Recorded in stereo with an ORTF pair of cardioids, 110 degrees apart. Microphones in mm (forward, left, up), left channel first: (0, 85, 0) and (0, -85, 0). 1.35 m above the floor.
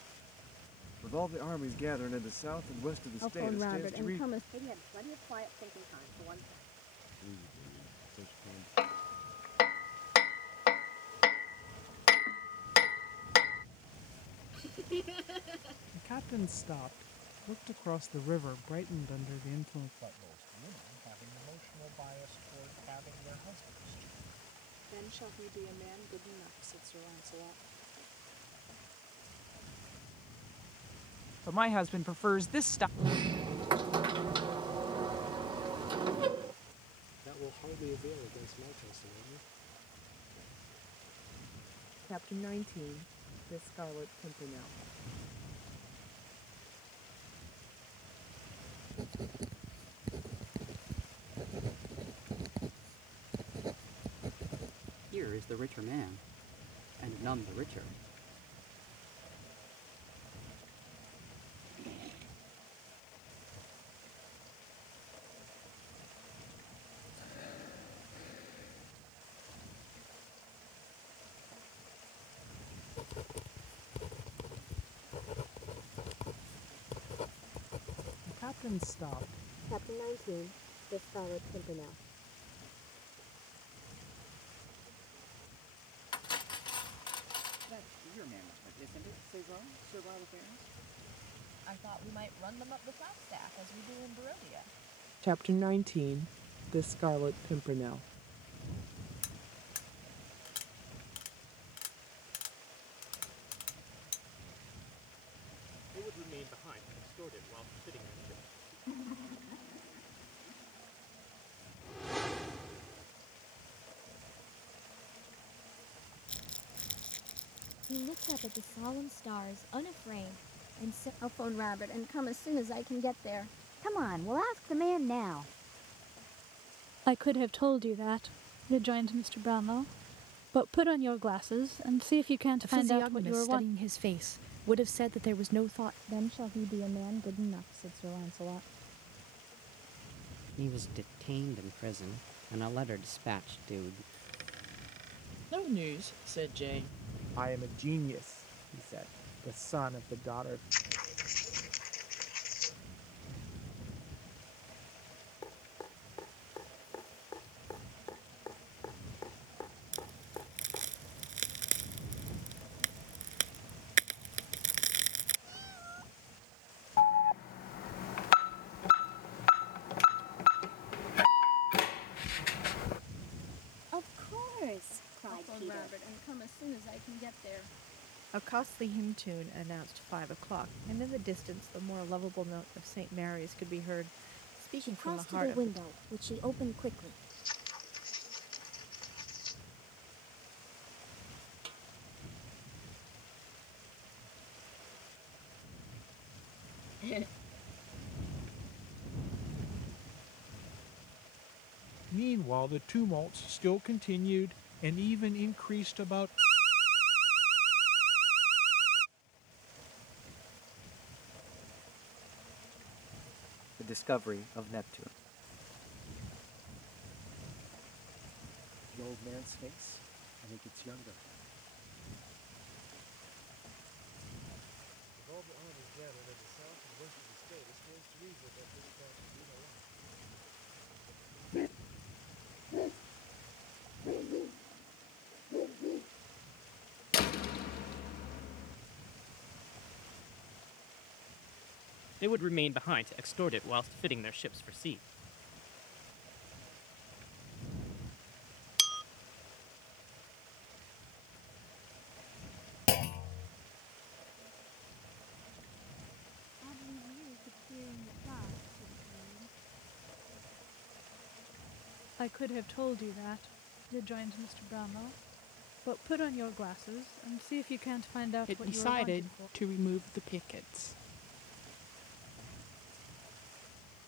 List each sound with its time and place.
1.0 s a man speaking: 15° left
3.2 s a woman speaking: 50° left
4.5 s a woman speaking: 55° right
7.2 s a man speaking: 55° left
8.8 s hammering: 70° left
14.5 s laughter: straight ahead
15.9 s a woman speaking: 60° left
20.0 s a man speaking: 50° right
24.9 s a woman speaking: 70° right
31.5 s a woman speaking: 5° left
33.0 s a sliding door: 30° right
37.2 s a man speaking: 65° left
42.1 s a woman speaking: 10° left
48.9 s writing: 20° right
55.1 s a man speaking: 55° right
61.7 s a drawer: 65° right
67.1 s breathing: 55° left
72.9 s writing: 45° left
78.3 s a woman speaking: 20° left
79.7 s a woman speaking: 20° left
86.1 s cutlery clinking: 30° left
87.7 s a man speaking: 55° right
91.7 s a woman speaking: 50° right
95.2 s a woman speaking: 35° right
99.2 s cutlery clinking: 55° left
105.9 s a man speaking: straight ahead
108.9 s laughter: 60° left
111.8 s a whoosh: straight ahead
116.3 s crumpling: 5° left
117.9 s a woman speaking: 35° left
121.2 s a woman speaking: 20° left
123.8 s a woman speaking: 5° right
127.1 s a woman speaking: 30° right
132.6 s a woman speaking: 65° right
136.1 s a woman speaking: 30° right
140.6 s a man speaking: 45° right
144.1 s a dropped coin: 55° right
145.5 s a woman speaking: 40° right
147.4 s a man speaking: 15° right
150.7 s scissors: 60° left
155.4 s dripping: 20° left
159.9 s a crack: 45° right
165.5 s a cat meowing: 15° right
167.0 s an alarm: 65° left
173.9 s a woman speaking: 40° right
175.3 s a woman speaking: 70° left
178.3 s a woman speaking: 60° right
184.8 s a woman speaking: 30° right
187.3 s scissors: 30° left
191.7 s a snare drum: 35° right
197.0 s laughter: 60° left
202.1 s a man speaking: 70° left
206.4 s an alarm: 45° right
213.8 s a man speaking: 15° left
218.9 s a man speaking: 10° right
225.2 s a man speaking: 50° right
231.5 s a dog barking: 65° left
237.1 s a door slam: 65° left
242.2 s a man speaking: 50° left
248.8 s a bell: straight ahead
252.9 s a clunk: 70° left
256.6 s a woman speaking: 5° left
262.2 s a woman speaking: 65° left
268.5 s a woman speaking: 50° left